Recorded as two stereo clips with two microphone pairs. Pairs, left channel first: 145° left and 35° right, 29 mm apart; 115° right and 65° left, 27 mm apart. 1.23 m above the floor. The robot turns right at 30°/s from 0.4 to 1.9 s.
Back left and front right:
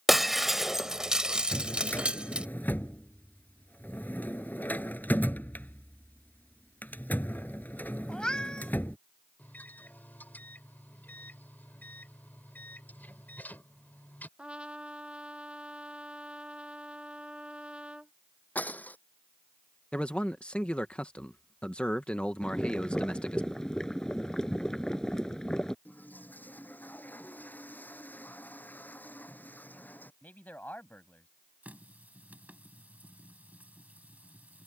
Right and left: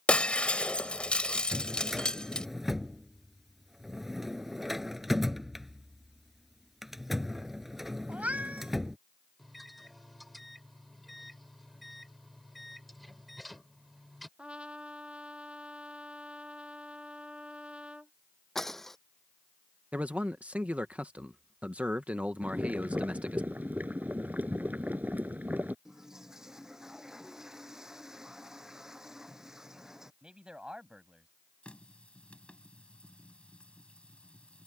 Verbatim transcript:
There was one singular custom observed in old Marheyo's domesticus. Maybe there are burglars.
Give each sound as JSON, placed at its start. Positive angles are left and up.
{"t": 0.1, "sound": "breaking glass", "azimuth_deg": -115}
{"t": 1.5, "sound": "a drawer", "azimuth_deg": 140}
{"t": 8.1, "sound": "a cat meowing", "azimuth_deg": 85}
{"t": 9.4, "sound": "a microwave", "azimuth_deg": 160}
{"t": 14.4, "sound": "a trumpet", "azimuth_deg": 20}
{"t": 18.6, "sound": "breaking glass", "azimuth_deg": 170}
{"t": 19.9, "sound": "a man speaking", "azimuth_deg": 95}
{"t": 22.4, "sound": "boiling", "azimuth_deg": 75}
{"t": 25.9, "sound": "a toilet flushing", "azimuth_deg": 140}
{"t": 30.2, "sound": "a man speaking", "azimuth_deg": 125}
{"t": 31.6, "sound": "a running tap", "azimuth_deg": -70}